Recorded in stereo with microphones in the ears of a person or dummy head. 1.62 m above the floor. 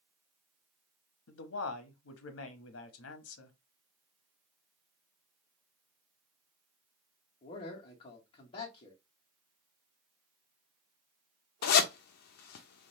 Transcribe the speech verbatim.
and the why would remain without an answer. Warner, I called, come back here.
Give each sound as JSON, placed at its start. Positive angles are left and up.
{"t": 1.3, "sound": "a man speaking", "side_deg": 75, "distance_m": 0.8}
{"t": 7.4, "sound": "a man speaking", "side_deg": 30, "distance_m": 1.0}
{"t": 11.6, "sound": "a zipper", "side_deg": 60, "distance_m": 0.6}